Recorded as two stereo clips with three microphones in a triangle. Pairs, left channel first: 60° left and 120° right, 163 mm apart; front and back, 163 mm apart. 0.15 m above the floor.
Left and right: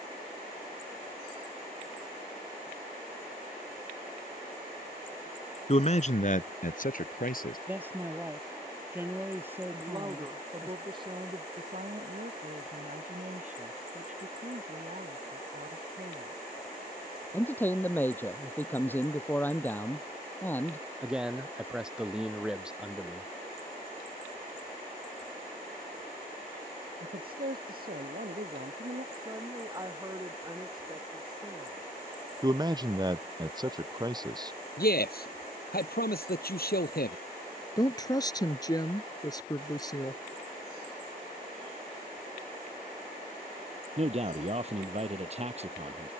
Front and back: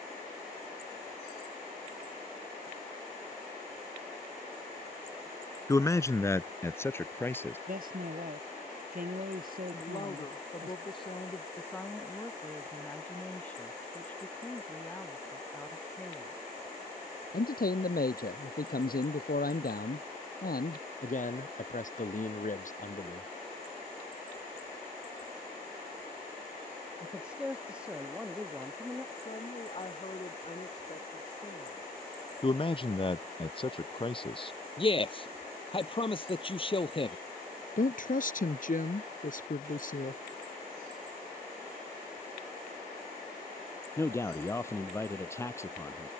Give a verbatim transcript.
To imagine that at such a crisis, That's my wife, generally said louder above the sound of the silent warfare's imagination, which decrees reality out of chaos. Entertain the major if he comes in before I'm down, and Again, I pressed the lean ribs under me. I could scarce discern one wigwam from the next. Suddenly, I heard an unexpected sound. to imagine that at such a crisis, Yes, I promise that you shall have it. Don't trust him, Jim, whispered Lucille. No doubt he often invited attacks upon her,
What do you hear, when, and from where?
5.7 s a man speaking: 60° left; by 7.6 s 75° left
7.7 s a man speaking: 165° left
9.7 s a woman speaking: 60° right
11.6 s a woman speaking: 80° right
17.3 s a man speaking: 20° right
21.0 s a man speaking: 35° right
27.0 s a man speaking: 95° right
29.1 s a woman speaking: 55° right
32.4 s a man speaking: 55° right
34.8 s a man speaking: 55° left
37.8 s a woman speaking: straight ahead
44.0 s a man speaking: 70° right